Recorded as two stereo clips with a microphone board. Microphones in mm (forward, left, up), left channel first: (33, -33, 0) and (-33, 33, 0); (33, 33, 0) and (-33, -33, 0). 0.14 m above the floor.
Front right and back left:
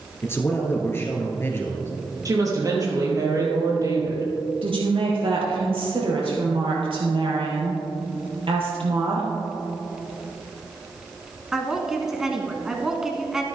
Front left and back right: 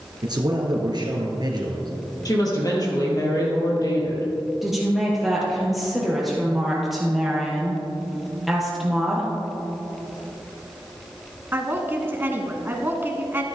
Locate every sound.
0.2 s a man speaking: 105° right, 2 m
2.2 s a woman speaking: 90° left, 3.5 m
4.6 s a woman speaking: 140° left, 3.5 m
11.5 s a woman speaking: 145° right, 1.1 m